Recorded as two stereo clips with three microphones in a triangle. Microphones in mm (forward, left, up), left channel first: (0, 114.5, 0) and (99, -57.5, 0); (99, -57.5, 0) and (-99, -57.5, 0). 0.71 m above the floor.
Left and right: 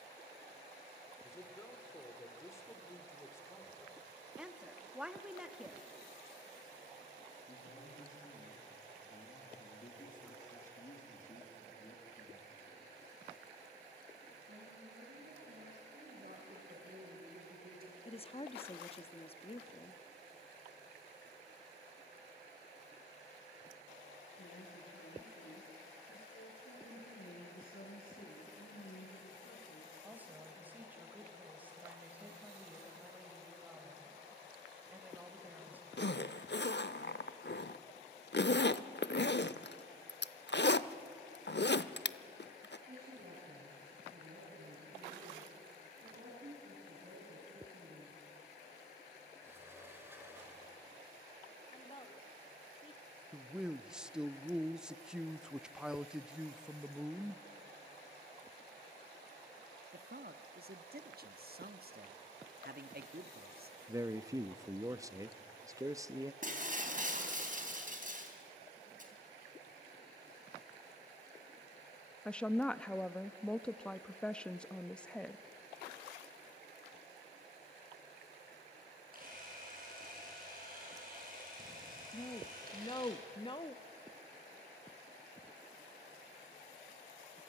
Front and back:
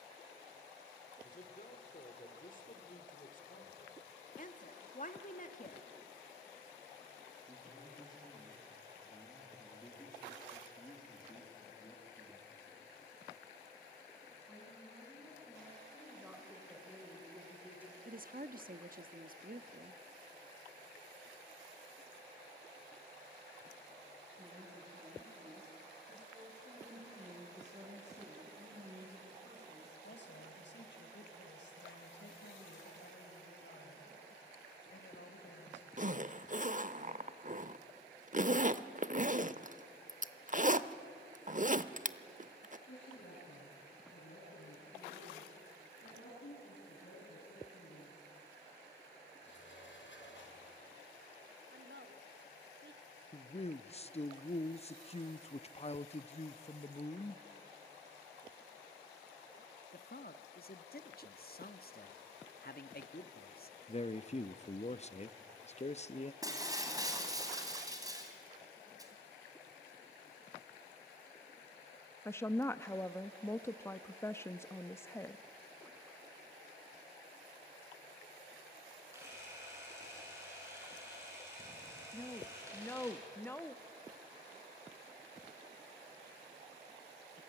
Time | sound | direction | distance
1.2 | a man speaking | 45° left | 2 m
4.4 | a woman speaking | 25° left | 1.3 m
7.5 | a man speaking | 70° left | 6 m
14.5 | a woman speaking | 85° right | 6 m
15.9 | a woman speaking | 100° right | 3.5 m
18.1 | a woman speaking | 165° left | 0.9 m
24.4 | a woman speaking | 125° left | 9 m
30.0 | a woman speaking | 20° left | 3.5 m
36.0 | a zipper | 140° left | 0.7 m
42.9 | a woman speaking | 20° right | 7.5 m
49.4 | a sliding door | 15° left | 6 m
51.7 | a woman speaking | straight behind | 1.9 m
53.3 | a man speaking | 25° left | 0.5 m
59.9 | a man speaking | 30° right | 0.9 m
63.9 | a man speaking | straight ahead | 0.6 m
66.4 | breaking glass | 110° right | 3 m
72.2 | a woman speaking | 45° left | 0.5 m
79.1 | a camera shutter | 105° right | 8 m
82.1 | a woman speaking | 70° left | 0.9 m